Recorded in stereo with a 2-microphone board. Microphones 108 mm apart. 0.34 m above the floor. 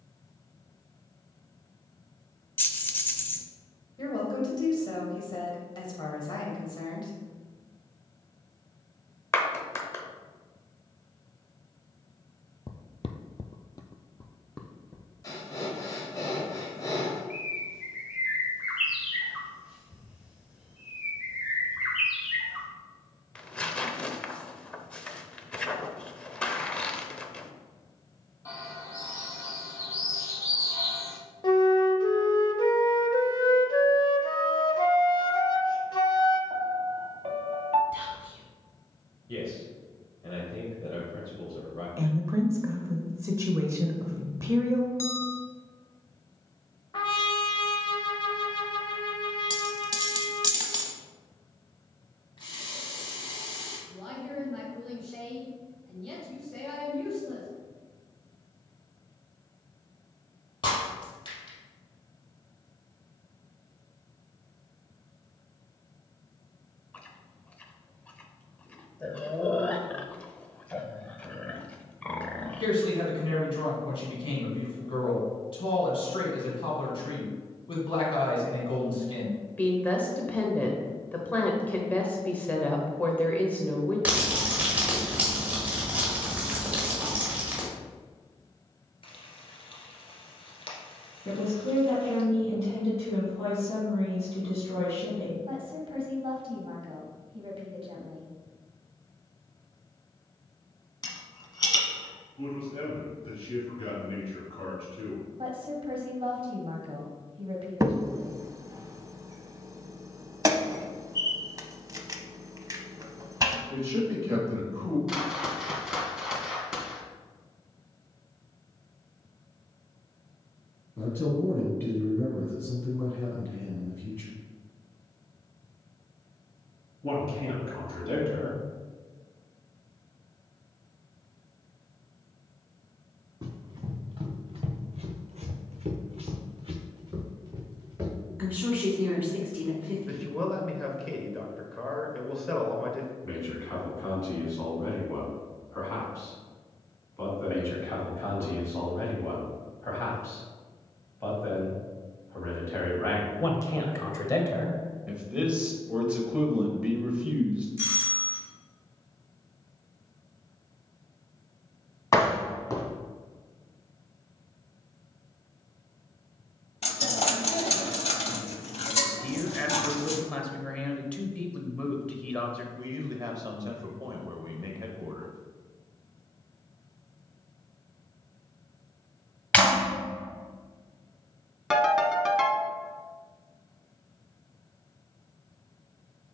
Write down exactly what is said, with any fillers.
You're welcome to do so, he said, as far as I am concerned. And the prince got the situation of imperial. Why here in my cooling shade? And yet you say I am useless. Scarcely had the canary drunk when she became a beautiful girl, tall and straight as a poplar tree, with black eyes and a golden skin. Being thus dependent, the plant can best be set up where there is no wind. It was clear that Jeremy intended to employ submarines to destroy shipping. But Sir Percy loved you, Marco, he repeated gently. Well, it was evident that she had forgotten the nature of cards, too. But Sir Percy loved you, Marco, he repeated gently. It should be kept in a cool... Not till morning did he remember that something might happen to him in the future. One can't contradict her. I'm sure she's near her sixtieth and fiftieth. If you will let me have Katie, Doctor Carr, it will settle all my diff- Major Cavalcanti is already well, perhaps. But then... Major Cavalcanti is already well, perhaps. But then, hereditary rank. One can't contradict her. If this, or its equivalent, be refused... Here, Admiral Wood, clasping her hand, too deeply moved to heed observation. We usually have some central point where we make headquarters.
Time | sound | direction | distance
2.6 | keys jangling | 20° left (ahead or behind) | 0.5 m
4.0 | a woman speaking | 45° left (ahead or behind) | 1.8 m
9.3 | a clap | 25° left (ahead or behind) | 0.9 m
12.7 | footsteps | 50° left (ahead or behind) | 0.8 m
15.2 | breathing | 35° left (ahead or behind) | 1.8 m
17.3 | a bird | 10° right (ahead or behind) | 1.5 m
23.4 | tearing paper | 10° left (ahead or behind) | 0.6 m
28.4 | a bird | 25° left (ahead or behind) | 1.9 m
31.4 | a flute | 45° left (ahead or behind) | 0.6 m
36.5 | a piano | 70° right (ahead or behind) | 0.6 m
37.9 | whispering | 15° right (ahead or behind) | 2.5 m
39.3 | a man speaking | 40° left (ahead or behind) | 1.5 m
42.0 | a woman speaking | 25° right (ahead or behind) | 1.0 m
45.0 | a bell | 25° left (ahead or behind) | 0.7 m
46.9 | a trumpet | 50° left (ahead or behind) | 0.7 m
49.5 | a dropped coin | 40° right (ahead or behind) | 0.8 m
52.4 | a running tap | 45° left (ahead or behind) | 1.5 m
53.9 | a woman speaking | 5° left (ahead or behind) | 2 m
60.6 | breaking glass | 50° left (ahead or behind) | 2.5 m
66.9 | chewing | 15° left (ahead or behind) | 0.6 m
72.6 | a man speaking | 55° left (ahead or behind) | 2.5 m
79.6 | a woman speaking | 15° left (ahead or behind) | 1.1 m
84.0 | crumpling | 15° right (ahead or behind) | 1.7 m
89.0 | frying | 55° left (ahead or behind) | 1.4 m
91.2 | a woman speaking | 30° left (ahead or behind) | 2.5 m
95.5 | a woman speaking | 55° right (ahead or behind) | 1.6 m
101.0 | a rattle | 40° left (ahead or behind) | 1.5 m
102.4 | a man speaking | 50° left (ahead or behind) | 2.5 m
105.4 | a woman speaking | 50° right (ahead or behind) | 1.5 m
107.8 | a crack | 30° right (ahead or behind) | 0.6 m
113.7 | a man speaking | 30° right (ahead or behind) | 1.3 m
115.1 | a whoosh | 5° right (ahead or behind) | 1.4 m
121.0 | a man speaking | 20° left (ahead or behind) | 2 m
127.0 | a man speaking | 40° left (ahead or behind) | 2.5 m
133.4 | running footsteps | 40° right (ahead or behind) | 2 m
138.4 | a woman speaking | 20° right (ahead or behind) | 2 m
140.1 | a man speaking | 5° left (ahead or behind) | 1.1 m
143.2 | a man speaking | 30° left (ahead or behind) | 3 m
147.5 | a man speaking | 25° left (ahead or behind) | 2.5 m
153.4 | a man speaking | 30° left (ahead or behind) | 1.2 m
155.1 | a man speaking | 10° right (ahead or behind) | 1.2 m
157.8 | a doorbell | 20° right (ahead or behind) | 2.5 m
162.1 | a door slam | 30° left (ahead or behind) | 1.5 m
166.8 | a dropped coin | 70° left (ahead or behind) | 0.7 m
169.2 | a man speaking | 15° left (ahead or behind) | 1.1 m
172.8 | a man speaking | 35° right (ahead or behind) | 1.0 m
179.5 | a clap | 15° left (ahead or behind) | 1.6 m
181.7 | a ringtone | 5° right (ahead or behind) | 1.0 m